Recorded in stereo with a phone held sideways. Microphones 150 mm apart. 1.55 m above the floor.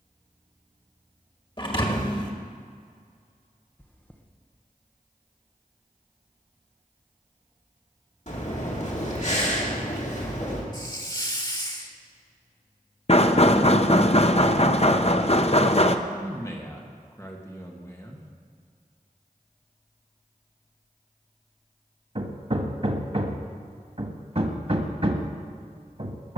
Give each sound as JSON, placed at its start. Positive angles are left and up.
{"t": 1.6, "sound": "a thud", "side_deg": 35, "distance_m": 1.6}
{"t": 3.8, "sound": "chewing", "side_deg": 15, "distance_m": 1.0}
{"t": 8.3, "sound": "breathing", "side_deg": 55, "distance_m": 2.5}
{"t": 10.7, "sound": "a hiss", "side_deg": 30, "distance_m": 1.4}
{"t": 13.1, "sound": "knocking", "side_deg": 45, "distance_m": 0.6}
{"t": 16.1, "sound": "a man speaking", "side_deg": 20, "distance_m": 1.8}
{"t": 22.1, "sound": "hammering", "side_deg": -45, "distance_m": 1.3}